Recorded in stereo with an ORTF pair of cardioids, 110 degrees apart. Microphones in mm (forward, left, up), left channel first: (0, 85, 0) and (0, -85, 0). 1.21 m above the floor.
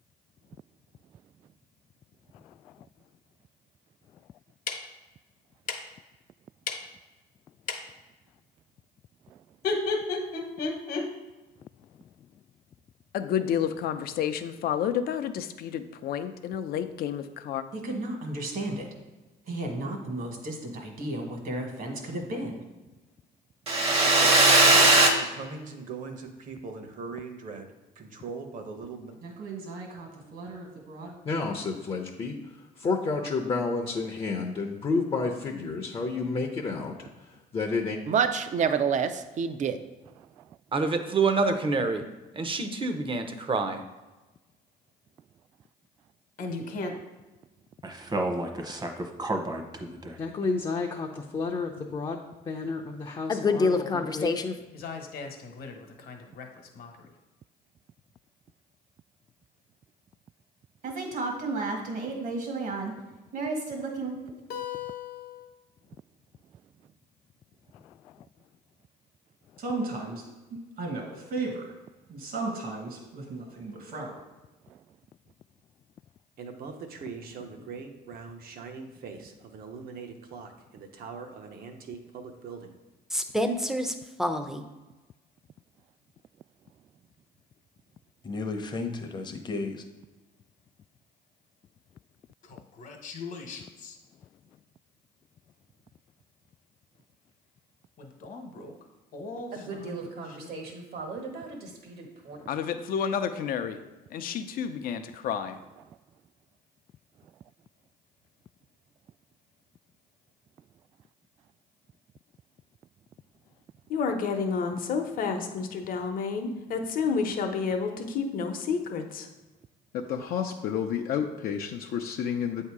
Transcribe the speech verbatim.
A good deal of conversation followed about a disputed point in a late game of cards. They could not understand it. They had not the most distant idea what their offense could have been. The comings and goings of people in hurry and dread, controlled by the little... Echoing's eye caught the flutter of the broad... Now, said Fledgeby, fork out your balance in hand and prove by figures how you make it out that it ain't... Much, nevertheless, he did. Out of it flew another canary, and she too began to cry. And you can't... I fell like a sack of carbide to the deck. Echoing's eye caught the flutter of the broad banner of the house... A good deal of conversation. His eyes danced and glittered with a kind of reckless mockery. As they talked and laughed and ate leisurely on, Mary stood looking... Sometimes I met with favor, and sometimes with nothing but frown. And above the tree shone the great, round, shining face of an illuminated clock in the tower of an antique public building. Spencer's Folly. He nearly fainted as he gazed. Congratulations. When dawn broke, all... A good deal of conversation followed about a disputed point. Out of it flew another canary, and she too began to cry. You are getting on so fast, Mister Delamain, that soon we shall be able to keep no secrets. At the hospital, the outpatients were sitting in the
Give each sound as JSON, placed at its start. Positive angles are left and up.
{"t": 4.7, "sound": "ticking", "azimuth_deg": 50, "distance_m": 0.8}
{"t": 9.6, "sound": "laughter", "azimuth_deg": 65, "distance_m": 1.1}
{"t": 13.1, "sound": "a woman speaking", "azimuth_deg": 65, "distance_m": 0.5}
{"t": 17.7, "sound": "a woman speaking", "azimuth_deg": -60, "distance_m": 1.4}
{"t": 23.7, "sound": "a hair dryer", "azimuth_deg": -35, "distance_m": 0.9}
{"t": 25.2, "sound": "a man speaking", "azimuth_deg": -50, "distance_m": 0.9}
{"t": 29.2, "sound": "a woman speaking", "azimuth_deg": -60, "distance_m": 1.6}
{"t": 31.2, "sound": "a man speaking", "azimuth_deg": 35, "distance_m": 0.6}
{"t": 38.1, "sound": "a man speaking", "azimuth_deg": -45, "distance_m": 0.5}
{"t": 40.7, "sound": "a man speaking", "azimuth_deg": -30, "distance_m": 0.6}
{"t": 46.4, "sound": "a woman speaking", "azimuth_deg": 50, "distance_m": 1.1}
{"t": 47.8, "sound": "a man speaking", "azimuth_deg": -25, "distance_m": 0.8}
{"t": 50.2, "sound": "a woman speaking", "azimuth_deg": 30, "distance_m": 0.6}
{"t": 53.3, "sound": "a woman speaking", "azimuth_deg": 25, "distance_m": 0.5}
{"t": 54.7, "sound": "a man speaking", "azimuth_deg": 65, "distance_m": 1.1}
{"t": 60.8, "sound": "a woman speaking", "azimuth_deg": -65, "distance_m": 1.5}
{"t": 64.5, "sound": "a guitar", "azimuth_deg": 65, "distance_m": 0.8}
{"t": 69.6, "sound": "a man speaking", "azimuth_deg": -60, "distance_m": 1.5}
{"t": 76.4, "sound": "a man speaking", "azimuth_deg": -65, "distance_m": 0.9}
{"t": 83.1, "sound": "a woman speaking", "azimuth_deg": 0, "distance_m": 0.5}
{"t": 88.2, "sound": "a man speaking", "azimuth_deg": 25, "distance_m": 0.7}
{"t": 92.4, "sound": "a man speaking", "azimuth_deg": 50, "distance_m": 1.1}
{"t": 98.0, "sound": "a man speaking", "azimuth_deg": 55, "distance_m": 1.1}
{"t": 99.5, "sound": "a woman speaking", "azimuth_deg": -70, "distance_m": 1.4}
{"t": 102.5, "sound": "a man speaking", "azimuth_deg": 60, "distance_m": 0.5}
{"t": 113.9, "sound": "a woman speaking", "azimuth_deg": 55, "distance_m": 0.8}
{"t": 119.9, "sound": "a man speaking", "azimuth_deg": 60, "distance_m": 0.5}